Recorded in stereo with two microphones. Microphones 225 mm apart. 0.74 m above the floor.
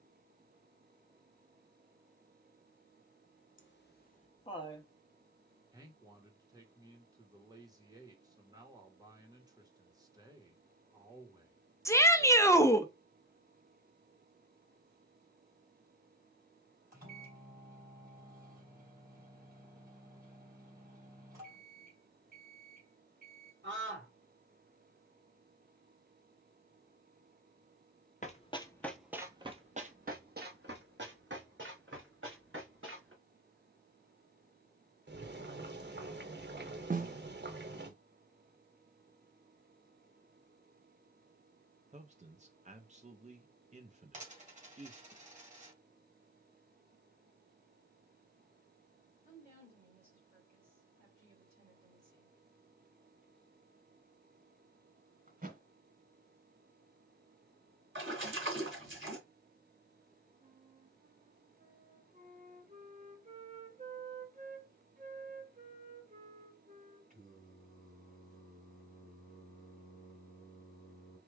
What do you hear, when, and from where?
3.6 s laughter: 60° left (ahead or behind), 0.9 m; by 4.9 s 15° left (ahead or behind), 1.2 m
5.7 s a man speaking: 15° right (ahead or behind), 1.2 m
11.8 s a shout: 15° left (ahead or behind), 0.6 m
16.9 s a microwave: 45° right (ahead or behind), 3 m
23.6 s a scream: 60° right (ahead or behind), 2.5 m
28.2 s running footsteps: 35° left (ahead or behind), 0.8 m; by 33.1 s 65° right (ahead or behind), 3 m
35.1 s boiling: 55° right (ahead or behind), 0.9 m
36.9 s a snare drum: 40° right (ahead or behind), 0.5 m
41.9 s a man speaking: 35° right (ahead or behind), 0.6 m
44.1 s a dropped coin: 35° right (ahead or behind), 2 m
49.2 s a woman speaking: 35° right (ahead or behind), 2.5 m
55.3 s a thud: 40° right (ahead or behind), 1.1 m
58.0 s a splash: 60° right (ahead or behind), 2.5 m
60.4 s a flute: 35° right (ahead or behind), 1.2 m
67.1 s singing: 40° right (ahead or behind), 1.8 m